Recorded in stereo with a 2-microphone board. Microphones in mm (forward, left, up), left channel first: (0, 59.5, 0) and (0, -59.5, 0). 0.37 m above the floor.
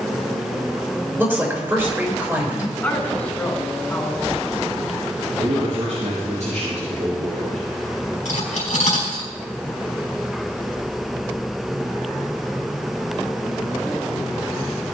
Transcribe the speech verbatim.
Looks like a first-rate plane. I don't know, it's really powerful. We were the first mathematicians to go forward.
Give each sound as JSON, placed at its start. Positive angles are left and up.
{"t": 1.2, "sound": "a woman speaking", "side_deg": -20, "distance_m": 5.0}
{"t": 2.6, "sound": "a man speaking", "side_deg": 15, "distance_m": 4.0}
{"t": 5.3, "sound": "a man speaking", "side_deg": -70, "distance_m": 5.0}
{"t": 8.2, "sound": "cutlery clinking", "side_deg": 85, "distance_m": 4.0}